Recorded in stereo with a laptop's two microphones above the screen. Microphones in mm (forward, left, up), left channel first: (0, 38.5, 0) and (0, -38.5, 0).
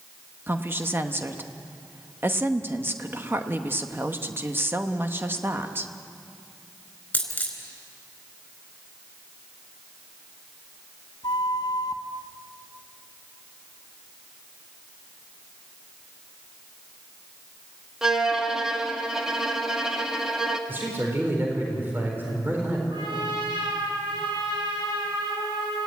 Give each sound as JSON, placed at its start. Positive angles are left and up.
{"t": 0.5, "sound": "a woman speaking", "side_deg": -30, "distance_m": 1.0}
{"t": 7.1, "sound": "a dropped coin", "side_deg": 20, "distance_m": 4.5}
{"t": 11.2, "sound": "a flute", "side_deg": 60, "distance_m": 1.3}
{"t": 18.0, "sound": "a violin", "side_deg": -5, "distance_m": 2.0}
{"t": 20.7, "sound": "a man speaking", "side_deg": -30, "distance_m": 4.0}
{"t": 22.9, "sound": "a trumpet", "side_deg": -75, "distance_m": 6.0}